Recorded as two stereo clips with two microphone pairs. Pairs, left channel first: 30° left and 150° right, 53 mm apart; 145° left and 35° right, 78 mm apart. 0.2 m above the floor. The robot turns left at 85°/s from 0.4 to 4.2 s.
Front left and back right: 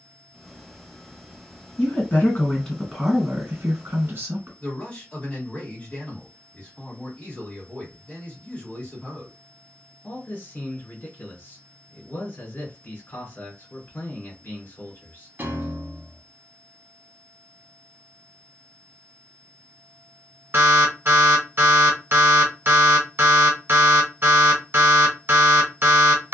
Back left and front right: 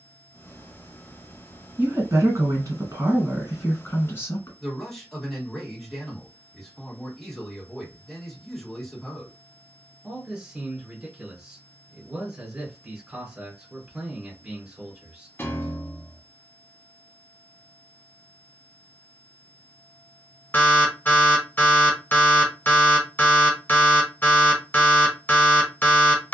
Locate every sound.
1.8 s a woman speaking: 25° left, 1.8 m; by 4.5 s straight behind, 1.8 m
4.6 s a man speaking: 60° left, 1.7 m
10.0 s a man speaking: 35° left, 1.4 m
15.4 s a piano: 170° right, 0.6 m
20.5 s an alarm: 160° right, 1.0 m